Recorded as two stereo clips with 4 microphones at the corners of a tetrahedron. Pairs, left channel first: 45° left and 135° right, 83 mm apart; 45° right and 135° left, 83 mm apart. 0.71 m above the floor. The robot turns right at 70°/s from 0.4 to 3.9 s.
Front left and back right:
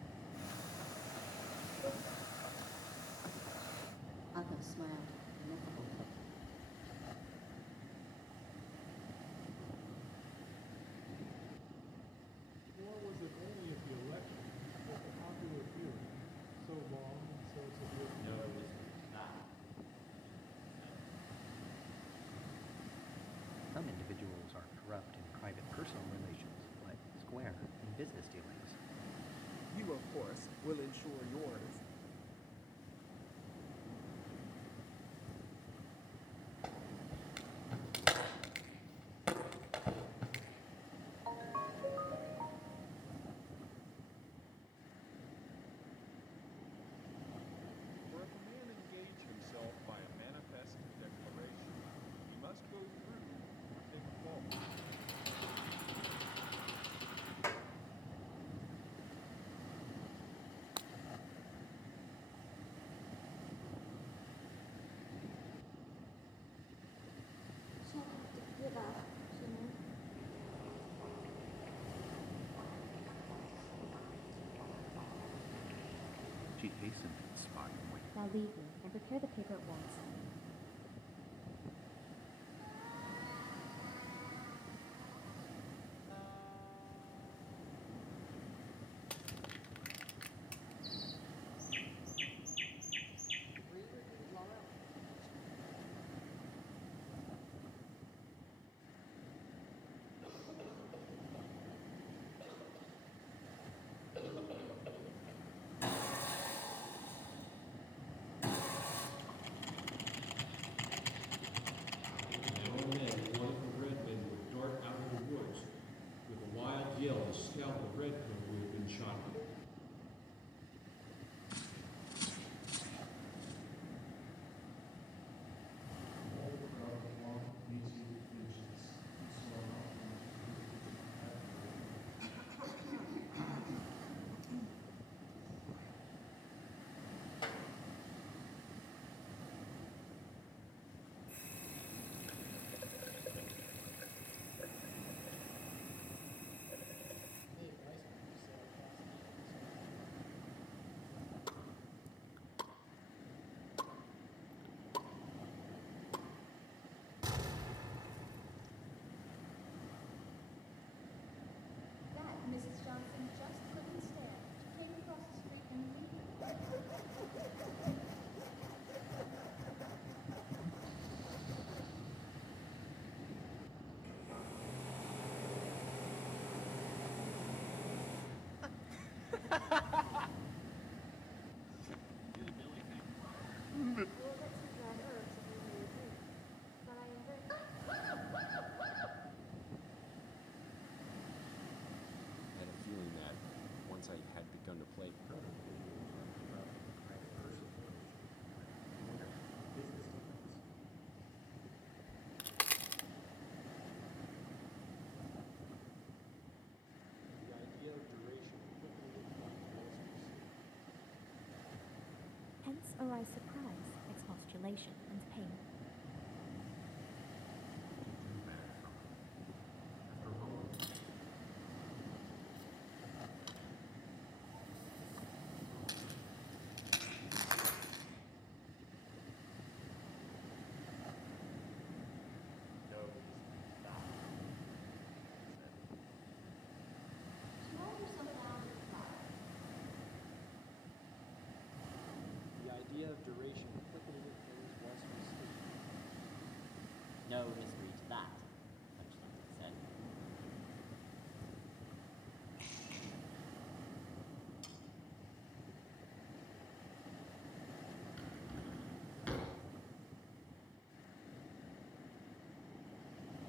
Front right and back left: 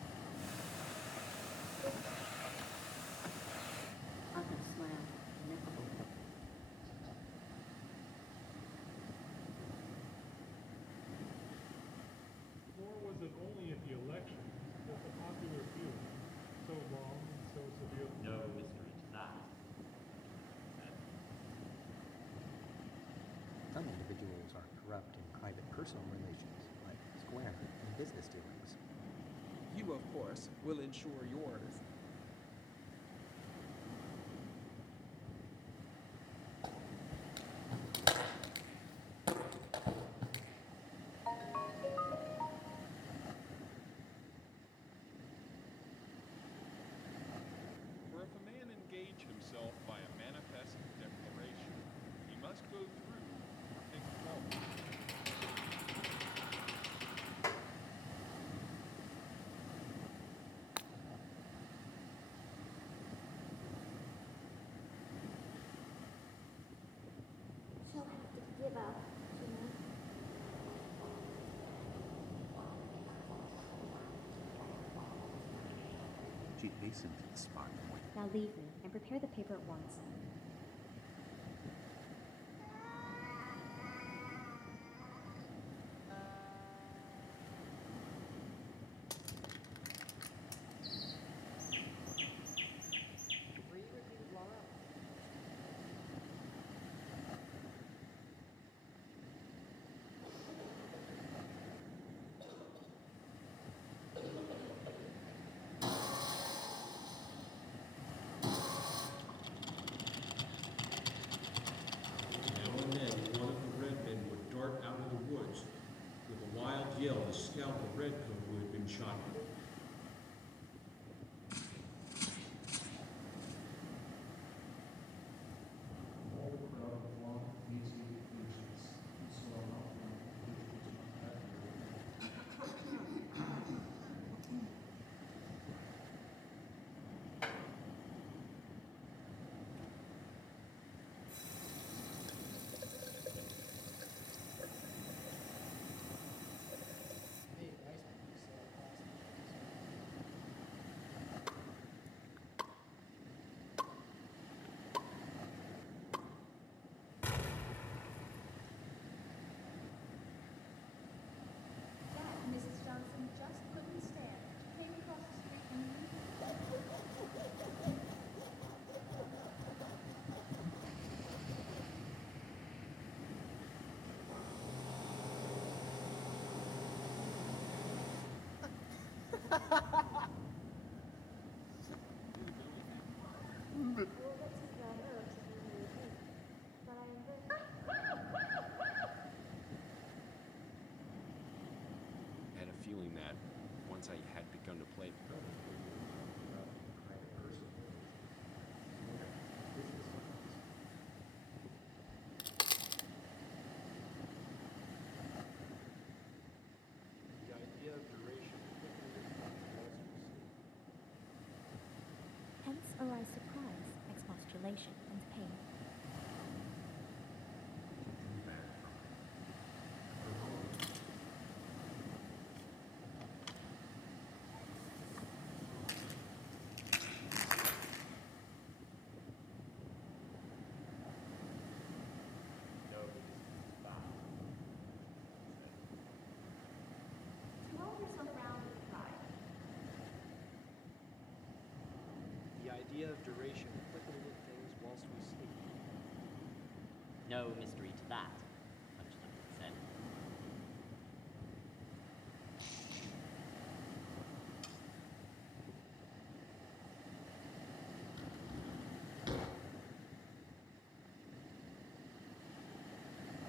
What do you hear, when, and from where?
1.8 s a cowbell: 145° left, 0.9 m; by 2.0 s 160° left, 0.9 m
4.3 s a woman speaking: 110° right, 1.9 m
6.1 s tapping: 120° left, 5 m
12.8 s a man speaking: 115° right, 2.5 m
18.2 s a man speaking: 30° left, 6.5 m
23.7 s a man speaking: 65° right, 1.2 m
29.7 s a woman speaking: 55° left, 0.9 m
36.6 s a clap: 145° left, 3.5 m
41.3 s a ringtone: 110° right, 0.8 m
48.1 s a man speaking: 130° right, 1.3 m
54.5 s typing on a keyboard: 40° left, 6.5 m
57.4 s a clap: 5° right, 1.5 m
60.8 s breaking glass: 150° right, 0.6 m
67.8 s a woman speaking: 75° left, 2 m
70.0 s boiling: 135° left, 10 m
76.6 s a man speaking: 160° left, 0.9 m
78.2 s a woman speaking: 120° right, 0.9 m
82.6 s a cat meowing: 145° right, 3 m
86.1 s a guitar: 55° left, 5 m
89.1 s crushing: 30° right, 1.1 m
90.8 s a bird: 35° right, 0.9 m
93.7 s a man speaking: 20° left, 2.5 m
100.2 s a cough: 150° left, 4.5 m
105.8 s sawing: 105° left, 4 m
109.2 s typing on a keyboard: 15° right, 2 m
112.5 s a man speaking: 50° left, 7 m
119.3 s a cowbell: 90° left, 1.8 m
121.5 s a bird: 10° left, 6 m
126.2 s a man speaking: 15° left, 7.5 m
132.1 s throat clearing: 175° left, 4 m
137.4 s a clap: 30° left, 2.5 m
139.8 s a drawer: 135° right, 5.5 m
141.3 s a running tap: 110° left, 1.9 m
147.6 s a man speaking: 50° left, 4.5 m
151.5 s a pop: 60° left, 1.3 m
157.2 s an explosion: 110° right, 1.9 m
162.1 s a woman speaking: straight behind, 4.5 m
166.4 s scissors: 10° right, 2.5 m
170.8 s an explosion: 40° left, 3 m
174.0 s a hair dryer: 110° left, 9.5 m
178.3 s laughter: 55° right, 0.8 m
184.2 s a woman speaking: 100° left, 2.5 m
187.5 s a scream: 75° left, 3.5 m
192.6 s a man speaking: 55° left, 0.8 m
195.3 s a man speaking: 100° left, 8 m
202.1 s a crack: 25° right, 0.7 m
207.4 s a man speaking: 155° right, 2 m
212.6 s a woman speaking: straight behind, 0.9 m
218.0 s a man speaking: 175° left, 9.5 m
220.7 s dishes clattering: 125° right, 3.5 m
225.9 s a crack: 175° right, 5.5 m
227.6 s keys jangling: 65° left, 0.6 m
232.9 s a man speaking: 175° left, 3.5 m
237.6 s a woman speaking: 160° right, 6 m
242.6 s a man speaking: 135° right, 1.3 m
247.3 s a man speaking: 125° right, 1.5 m
252.6 s a camera shutter: 110° left, 10 m
254.6 s sawing: 35° left, 4 m
258.2 s a drawer: 120° left, 5 m